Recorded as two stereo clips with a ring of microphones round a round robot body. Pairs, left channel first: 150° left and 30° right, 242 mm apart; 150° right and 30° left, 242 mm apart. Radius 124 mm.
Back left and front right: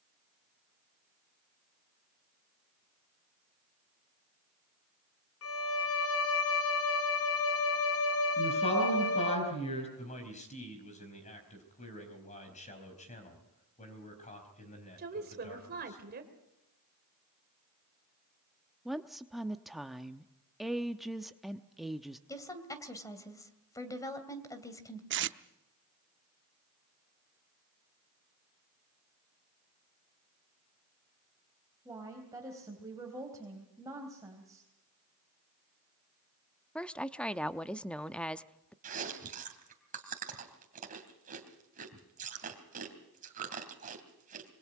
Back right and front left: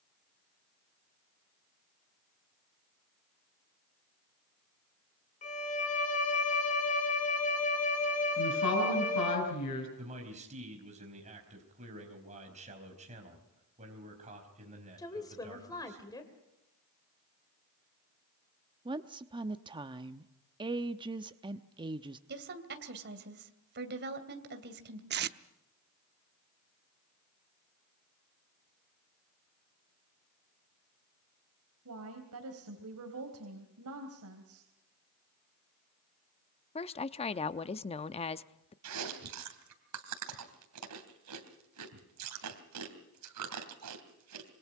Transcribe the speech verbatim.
In the following five years, The mighty steed was in the act of clearing a wide, shallow channel when we were caught in the net Shall we of the swim or fly, darkness. Peter? Once upon a time, ages and ages. Give some exercises for development of these con- Why, that is simply revolting. Nonsense. First, I tried out what is known as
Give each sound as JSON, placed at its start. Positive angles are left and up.
{"t": 5.4, "sound": "a violin", "azimuth_deg": 155, "distance_m": 2.5}
{"t": 8.4, "sound": "a woman speaking", "azimuth_deg": -145, "distance_m": 8.5}
{"t": 10.0, "sound": "a man speaking", "azimuth_deg": 90, "distance_m": 4.5}
{"t": 15.0, "sound": "a woman speaking", "azimuth_deg": -75, "distance_m": 2.5}
{"t": 18.9, "sound": "a woman speaking", "azimuth_deg": 60, "distance_m": 0.7}
{"t": 22.3, "sound": "a woman speaking", "azimuth_deg": 75, "distance_m": 2.5}
{"t": 25.1, "sound": "tape being pulled", "azimuth_deg": -5, "distance_m": 0.8}
{"t": 31.9, "sound": "a woman speaking", "azimuth_deg": 45, "distance_m": 3.0}
{"t": 36.8, "sound": "a woman speaking", "azimuth_deg": -130, "distance_m": 0.6}
{"t": 38.8, "sound": "chewing", "azimuth_deg": 25, "distance_m": 2.5}